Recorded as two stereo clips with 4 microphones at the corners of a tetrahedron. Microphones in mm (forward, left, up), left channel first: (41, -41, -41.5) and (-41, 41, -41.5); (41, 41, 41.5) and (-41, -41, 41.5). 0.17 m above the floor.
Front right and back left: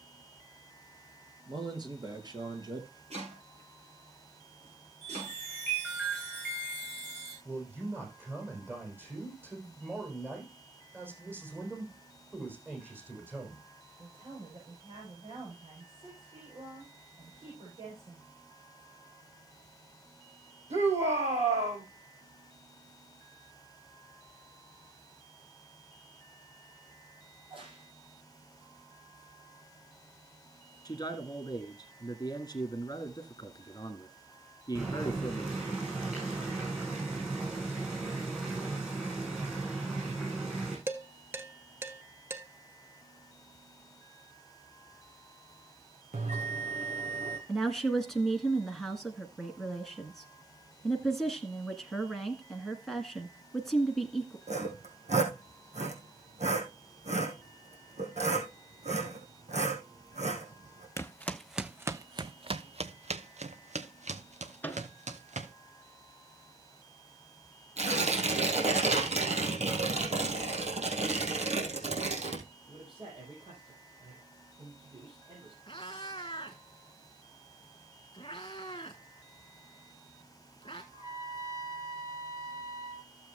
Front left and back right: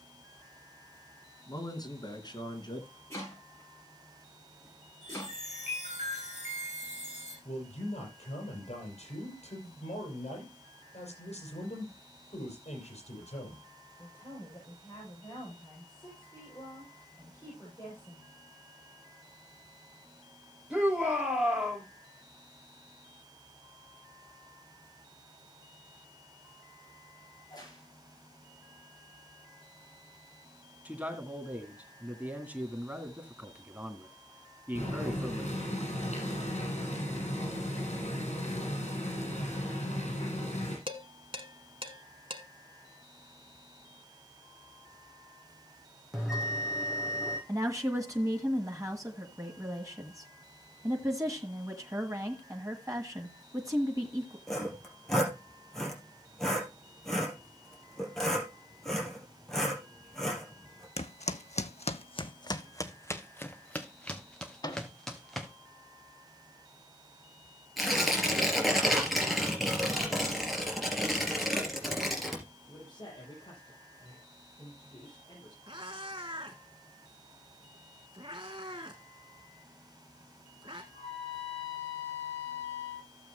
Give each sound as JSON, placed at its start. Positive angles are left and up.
{"t": 1.5, "sound": "a man speaking", "azimuth_deg": 95, "distance_m": 2.0}
{"t": 3.1, "sound": "chopping", "azimuth_deg": 110, "distance_m": 6.5}
{"t": 5.0, "sound": "a chime", "azimuth_deg": 60, "distance_m": 8.5}
{"t": 7.5, "sound": "a man speaking", "azimuth_deg": 65, "distance_m": 6.0}
{"t": 14.0, "sound": "a woman speaking", "azimuth_deg": 110, "distance_m": 7.5}
{"t": 20.7, "sound": "a shout", "azimuth_deg": 140, "distance_m": 6.0}
{"t": 27.4, "sound": "a crack", "azimuth_deg": 100, "distance_m": 5.0}
{"t": 30.9, "sound": "a man speaking", "azimuth_deg": -65, "distance_m": 1.9}
{"t": 34.8, "sound": "boiling", "azimuth_deg": 55, "distance_m": 7.0}
{"t": 40.9, "sound": "dishes clattering", "azimuth_deg": -160, "distance_m": 1.1}
{"t": 46.1, "sound": "a bell", "azimuth_deg": 140, "distance_m": 3.5}
{"t": 47.5, "sound": "a woman speaking", "azimuth_deg": -130, "distance_m": 1.6}
{"t": 54.5, "sound": "sawing", "azimuth_deg": 130, "distance_m": 3.0}
{"t": 61.0, "sound": "footsteps", "azimuth_deg": 20, "distance_m": 0.7}
{"t": 64.6, "sound": "a microwave", "azimuth_deg": 20, "distance_m": 1.1}
{"t": 67.8, "sound": "tearing paper", "azimuth_deg": 135, "distance_m": 3.0}
{"t": 72.7, "sound": "a man speaking", "azimuth_deg": 95, "distance_m": 5.5}
{"t": 75.7, "sound": "a cat meowing", "azimuth_deg": -90, "distance_m": 2.0}
{"t": 80.9, "sound": "a trumpet", "azimuth_deg": 80, "distance_m": 3.5}